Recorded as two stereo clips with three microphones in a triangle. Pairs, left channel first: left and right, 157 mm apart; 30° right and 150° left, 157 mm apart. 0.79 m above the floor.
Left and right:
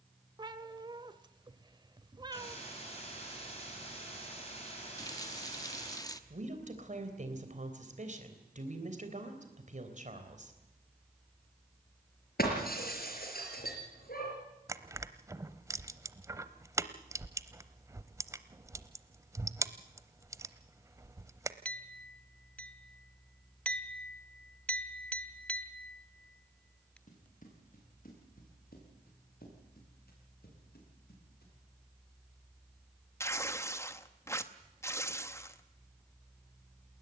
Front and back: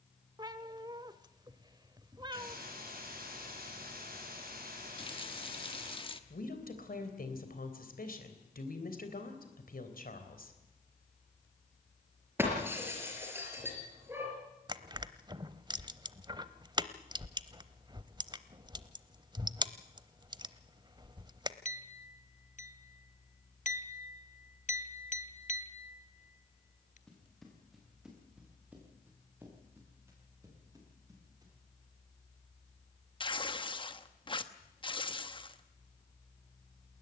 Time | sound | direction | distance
0.4 | a cat meowing | 145° right | 0.9 m
2.3 | a hiss | 140° left | 6.5 m
5.0 | a running tap | 25° left | 1.0 m
6.3 | a woman speaking | 50° right | 3.5 m
12.4 | breaking glass | 75° left | 5 m
14.7 | crushing | 155° right | 0.8 m
21.6 | a clink | 10° left | 1.1 m
27.1 | footsteps | 55° left | 6.5 m
33.2 | tearing paper | 20° left | 0.9 m